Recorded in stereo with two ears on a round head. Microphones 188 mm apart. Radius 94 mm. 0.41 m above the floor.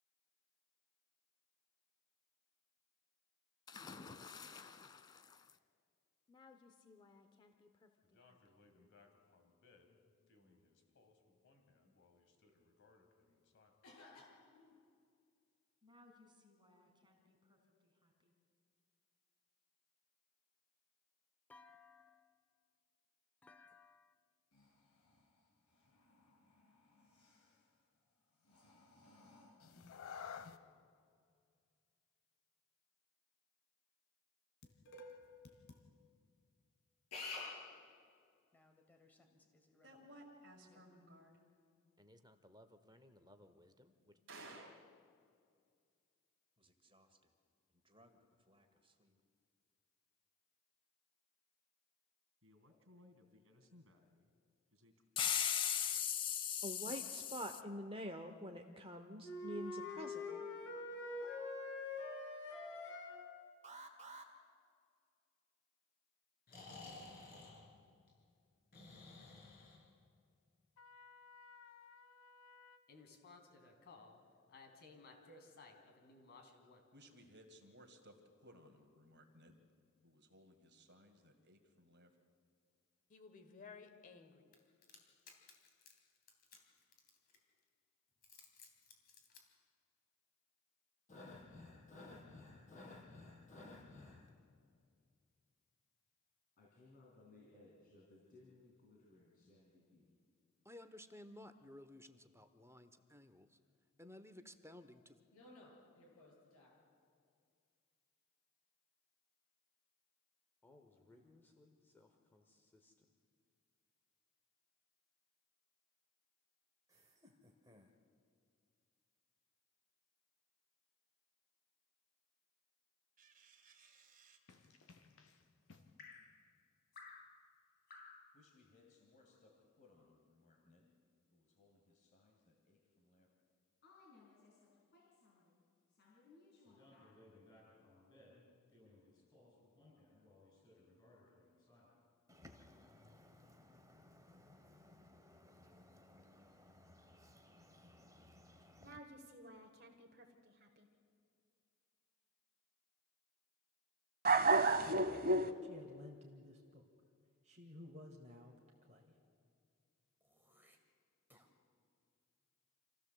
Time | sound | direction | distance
3.7 | a splash | 20° left (ahead or behind) | 0.7 m
6.3 | a woman speaking | 20° left (ahead or behind) | 0.9 m
8.0 | a man speaking | 60° left (ahead or behind) | 3 m
13.8 | a cough | 75° left (ahead or behind) | 7.5 m
15.8 | a woman speaking | 20° right (ahead or behind) | 3 m
21.5 | a clunk | 5° left (ahead or behind) | 0.6 m
24.5 | snoring | 80° left | 7.5 m
29.6 | a cat meowing | 70° left (ahead or behind) | 1.1 m
34.6 | dishes clattering | 60° left (ahead or behind) | 2.5 m
37.1 | a drill | 85° left | 9.5 m
38.5 | a man speaking | 10° left (ahead or behind) | 2.5 m
39.8 | a woman speaking | 60° right (ahead or behind) | 2.5 m
42.0 | a man speaking | 20° right (ahead or behind) | 0.9 m
44.3 | a gunshot | 60° right (ahead or behind) | 2.5 m
46.6 | a man speaking | 25° right (ahead or behind) | 1.8 m
52.4 | a man speaking | 70° right (ahead or behind) | 3 m
55.2 | a hiss | 25° left (ahead or behind) | 0.6 m
56.6 | a woman speaking | 25° right (ahead or behind) | 0.9 m
59.2 | a flute | 60° left (ahead or behind) | 5 m
63.6 | an alarm | 35° right (ahead or behind) | 1.8 m
66.5 | snoring | 45° left (ahead or behind) | 6 m
70.8 | a trumpet | 75° left (ahead or behind) | 0.9 m
72.9 | a man speaking | 50° left (ahead or behind) | 3.5 m
76.9 | a man speaking | 55° right (ahead or behind) | 2 m
83.1 | a woman speaking | 40° left (ahead or behind) | 1.8 m
84.5 | a crack | 45° left (ahead or behind) | 3 m
91.1 | breathing | 35° left (ahead or behind) | 4 m
96.6 | a man speaking | 45° left (ahead or behind) | 3.5 m
100.7 | a man speaking | 15° right (ahead or behind) | 0.8 m
105.3 | a woman speaking | 75° left (ahead or behind) | 8.5 m
110.6 | a man speaking | 10° left (ahead or behind) | 1.3 m
116.9 | laughter | 20° right (ahead or behind) | 1.5 m
123.2 | cutlery clinking | 40° right (ahead or behind) | 1.8 m
124.5 | running footsteps | 75° left (ahead or behind) | 3 m
126.0 | dripping | 45° left (ahead or behind) | 3 m
128.3 | a man speaking | 35° left (ahead or behind) | 2.5 m
133.8 | a woman speaking | 55° left (ahead or behind) | 5 m
136.7 | a man speaking | 20° left (ahead or behind) | 7 m
142.3 | a bird | 15° right (ahead or behind) | 1.2 m
148.8 | a woman speaking | 50° right (ahead or behind) | 1.6 m
154.2 | a dog barking | 45° right (ahead or behind) | 0.9 m
155.6 | a man speaking | 35° right (ahead or behind) | 2 m
160.2 | throat clearing | 10° right (ahead or behind) | 2 m